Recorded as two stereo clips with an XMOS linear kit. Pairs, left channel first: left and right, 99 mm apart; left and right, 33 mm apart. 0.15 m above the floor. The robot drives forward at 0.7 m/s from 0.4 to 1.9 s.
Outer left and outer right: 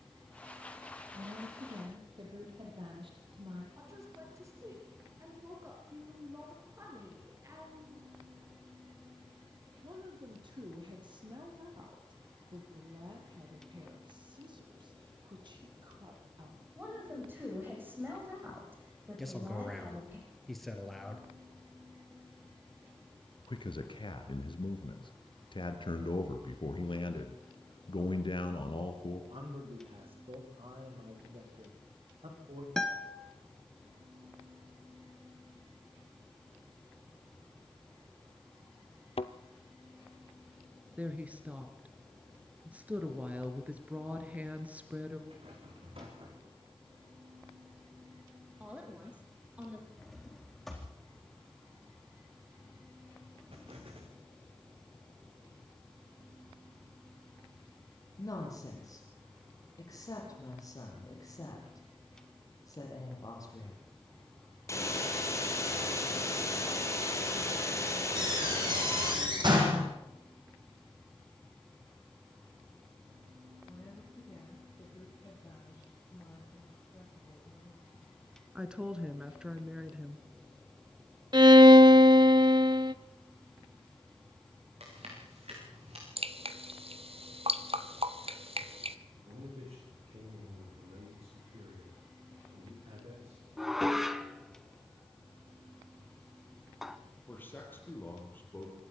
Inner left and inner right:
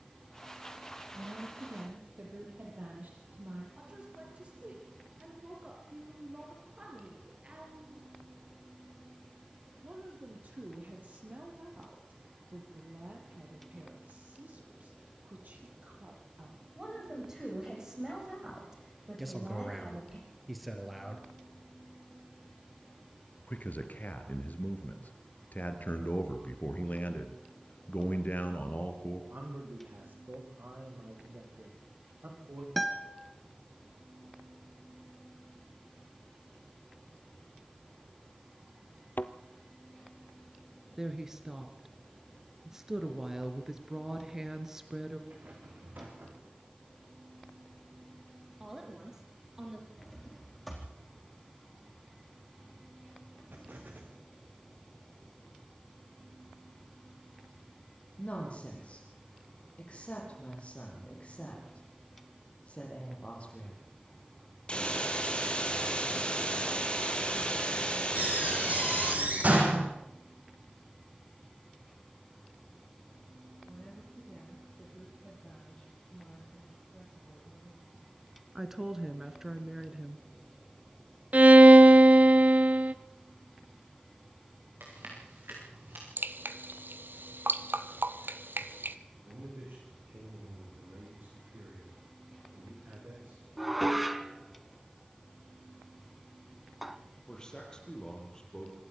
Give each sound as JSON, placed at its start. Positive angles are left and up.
{"t": 1.1, "sound": "a woman speaking", "side_deg": -60, "distance_m": 4.5}
{"t": 3.8, "sound": "a woman speaking", "side_deg": -30, "distance_m": 3.5}
{"t": 9.8, "sound": "a woman speaking", "side_deg": -50, "distance_m": 4.5}
{"t": 16.8, "sound": "a woman speaking", "side_deg": -20, "distance_m": 8.0}
{"t": 19.2, "sound": "a man speaking", "side_deg": 0, "distance_m": 3.0}
{"t": 23.5, "sound": "a man speaking", "side_deg": 55, "distance_m": 2.0}
{"t": 29.3, "sound": "a man speaking", "side_deg": -70, "distance_m": 5.0}
{"t": 32.8, "sound": "a guitar", "side_deg": 5, "distance_m": 1.3}
{"t": 39.2, "sound": "a thud", "side_deg": 75, "distance_m": 0.8}
{"t": 41.0, "sound": "a woman speaking", "side_deg": -15, "distance_m": 2.0}
{"t": 45.3, "sound": "a rattle", "side_deg": -65, "distance_m": 5.5}
{"t": 48.6, "sound": "a woman speaking", "side_deg": -15, "distance_m": 3.5}
{"t": 50.0, "sound": "a drawer", "side_deg": 0, "distance_m": 4.0}
{"t": 53.5, "sound": "an explosion", "side_deg": -70, "distance_m": 4.0}
{"t": 58.2, "sound": "a woman speaking", "side_deg": 35, "distance_m": 6.5}
{"t": 64.7, "sound": "a hiss", "side_deg": 30, "distance_m": 3.5}
{"t": 68.2, "sound": "a door slam", "side_deg": -50, "distance_m": 4.5}
{"t": 73.7, "sound": "a woman speaking", "side_deg": 25, "distance_m": 5.5}
{"t": 78.5, "sound": "a woman speaking", "side_deg": -10, "distance_m": 1.5}
{"t": 81.3, "sound": "a violin", "side_deg": -45, "distance_m": 0.6}
{"t": 84.8, "sound": "chewing", "side_deg": -85, "distance_m": 6.0}
{"t": 86.2, "sound": "dripping", "side_deg": -75, "distance_m": 0.8}
{"t": 89.3, "sound": "a man speaking", "side_deg": -85, "distance_m": 9.5}
{"t": 93.6, "sound": "dishes clattering", "side_deg": 0, "distance_m": 0.8}
{"t": 97.3, "sound": "a man speaking", "side_deg": 20, "distance_m": 5.0}